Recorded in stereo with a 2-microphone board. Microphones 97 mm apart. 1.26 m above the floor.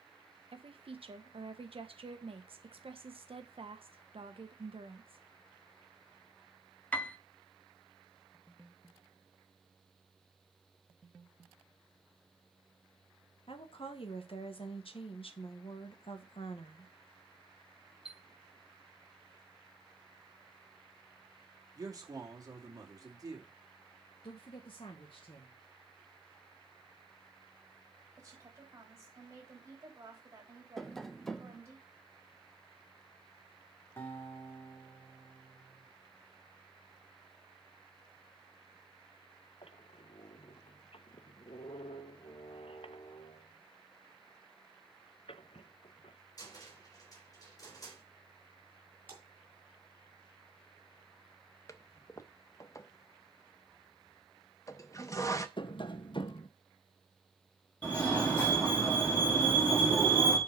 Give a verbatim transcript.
Every feature or every gesture it makes expresses steadfast, dogged endurance. I will call you if there is any change, my word of honor. Your swans are the mothers of deer. Don't forget the sandwich, Tim. But she kept her promise and made them eat their broth without any bread, according to...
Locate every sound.
0.5 s a woman speaking: 70° right (ahead or behind), 1.2 m
6.9 s a piano: 15° left (ahead or behind), 0.8 m
13.5 s a woman speaking: 70° left (ahead or behind), 1.3 m
18.1 s a chime: 5° right (ahead or behind), 0.6 m
21.8 s a man speaking: 35° right (ahead or behind), 2 m
24.2 s a woman speaking: 55° left (ahead or behind), 1.4 m
28.2 s a woman speaking: 30° right (ahead or behind), 3.5 m
30.8 s tapping: 5° left (ahead or behind), 0.6 m
34.0 s a guitar: 20° left (ahead or behind), 2 m
39.6 s a squeak: 70° left (ahead or behind), 0.5 m
46.4 s a cupboard door: 35° left (ahead or behind), 3.5 m
49.1 s a splash: 20° right (ahead or behind), 4 m
51.7 s a toilet flushing: 35° left (ahead or behind), 0.7 m
55.6 s tapping: 55° left (ahead or behind), 0.6 m
57.8 s a fire alarm: 20° left (ahead or behind), 4 m